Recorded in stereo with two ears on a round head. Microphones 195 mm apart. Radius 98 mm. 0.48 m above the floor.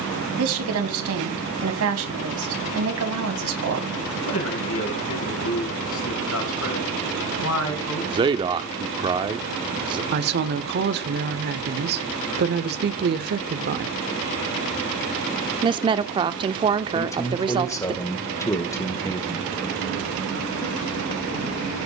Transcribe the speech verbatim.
This she could understand, in a fashion at least, and make allowances for. Why? Zadok, he cried. I saw no cause for their unhappiness, but I was deeply affected by it. Miss Meadowcroft informed her of the results of the...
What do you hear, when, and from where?
0.4 s a woman speaking: 75° right (ahead or behind), 3 m
4.3 s a man speaking: 75° left (ahead or behind), 4 m
8.1 s a man speaking: 20° right (ahead or behind), 0.9 m
10.1 s a woman speaking: 50° right (ahead or behind), 1.2 m
15.6 s a woman speaking: 25° right (ahead or behind), 0.7 m
16.9 s a man speaking: 15° left (ahead or behind), 1.8 m